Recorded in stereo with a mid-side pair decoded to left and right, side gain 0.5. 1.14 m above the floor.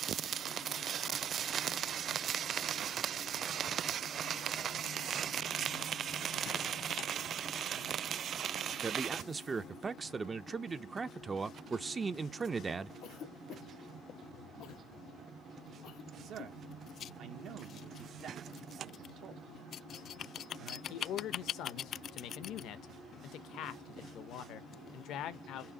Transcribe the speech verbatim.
That the atmospheric effects that have been attributed to Krakatoa were seen in Trinidad. Sir, I know you would be sad at the toll. Uh, he ordered his sons to make a new net and to cast it into the water and drag out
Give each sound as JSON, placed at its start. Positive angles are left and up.
{"t": 8.8, "sound": "a man speaking", "azimuth_deg": -30, "distance_m": 0.6}
{"t": 13.0, "sound": "a cough", "azimuth_deg": 70, "distance_m": 1.5}
{"t": 16.2, "sound": "a man speaking", "azimuth_deg": -70, "distance_m": 1.0}
{"t": 20.9, "sound": "a man speaking", "azimuth_deg": 70, "distance_m": 0.9}